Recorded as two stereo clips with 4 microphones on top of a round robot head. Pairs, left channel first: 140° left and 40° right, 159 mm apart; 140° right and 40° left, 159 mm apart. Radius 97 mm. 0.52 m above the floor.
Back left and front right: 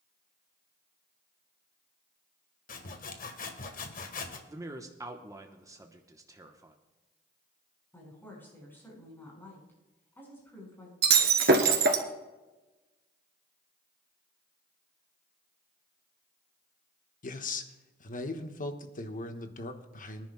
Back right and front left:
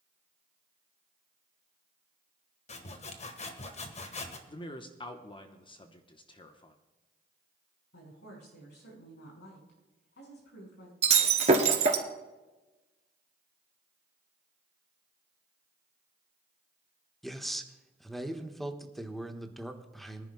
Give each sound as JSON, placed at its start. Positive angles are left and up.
{"t": 2.7, "sound": "sawing", "azimuth_deg": 175, "distance_m": 1.4}
{"t": 4.5, "sound": "a man speaking", "azimuth_deg": -100, "distance_m": 0.9}
{"t": 7.9, "sound": "a woman speaking", "azimuth_deg": -140, "distance_m": 6.5}
{"t": 11.0, "sound": "breaking glass", "azimuth_deg": -10, "distance_m": 1.6}
{"t": 17.2, "sound": "a man speaking", "azimuth_deg": 130, "distance_m": 1.2}